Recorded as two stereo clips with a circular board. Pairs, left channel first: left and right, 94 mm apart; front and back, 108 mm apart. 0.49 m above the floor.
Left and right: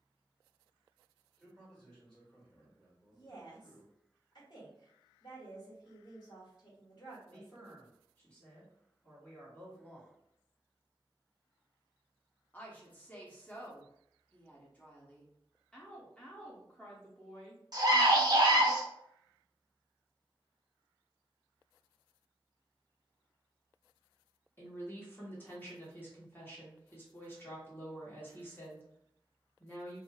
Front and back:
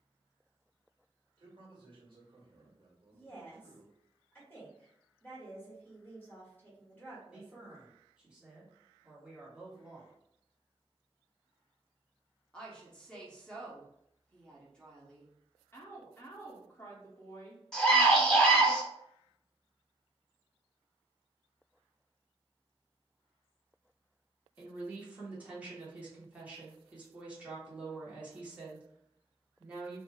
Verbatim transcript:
Two propositions are coherent. Yes, I think. That is, if he leaves off taking the drug. Be firm, she said, or we are both law. I should say so, he added dryly. Ow, ow, cried the boy. In relief from the tension of his confession, his voice dropped lower as he said, "Now you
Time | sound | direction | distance
1.4 | a man speaking | 175° left | 1.5 m
3.1 | a woman speaking | 65° left | 1.5 m
7.3 | a man speaking | 115° left | 1.4 m
12.5 | a woman speaking | 65° left | 0.7 m
15.7 | a woman speaking | 30° left | 0.7 m
17.7 | a scream | 80° right | 1.0 m
24.6 | a woman speaking | 120° left | 1.0 m